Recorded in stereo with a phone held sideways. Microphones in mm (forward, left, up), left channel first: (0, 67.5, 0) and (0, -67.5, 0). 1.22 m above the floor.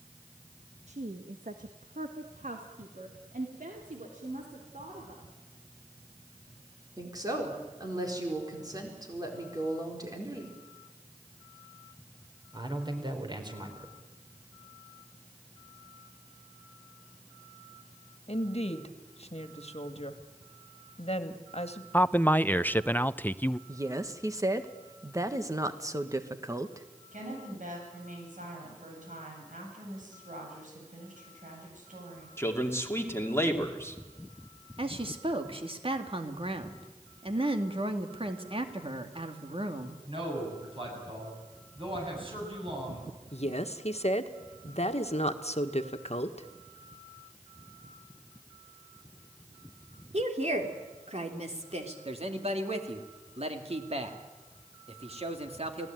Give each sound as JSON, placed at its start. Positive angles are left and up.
{"t": 0.9, "sound": "a woman speaking", "side_deg": -55, "distance_m": 1.2}
{"t": 7.0, "sound": "a woman speaking", "side_deg": -30, "distance_m": 4.5}
{"t": 12.5, "sound": "a man speaking", "side_deg": -35, "distance_m": 4.0}
{"t": 18.3, "sound": "a woman speaking", "side_deg": 50, "distance_m": 1.8}
{"t": 21.9, "sound": "a man speaking", "side_deg": 15, "distance_m": 0.6}
{"t": 23.7, "sound": "a woman speaking", "side_deg": -25, "distance_m": 1.5}
{"t": 27.1, "sound": "a woman speaking", "side_deg": -70, "distance_m": 9.0}
{"t": 32.4, "sound": "a man speaking", "side_deg": 20, "distance_m": 2.5}
{"t": 34.8, "sound": "a woman speaking", "side_deg": -40, "distance_m": 2.5}
{"t": 40.1, "sound": "a man speaking", "side_deg": -40, "distance_m": 7.0}
{"t": 43.3, "sound": "a woman speaking", "side_deg": 50, "distance_m": 1.5}
{"t": 50.1, "sound": "a woman speaking", "side_deg": -55, "distance_m": 3.0}
{"t": 52.0, "sound": "a man speaking", "side_deg": -50, "distance_m": 3.0}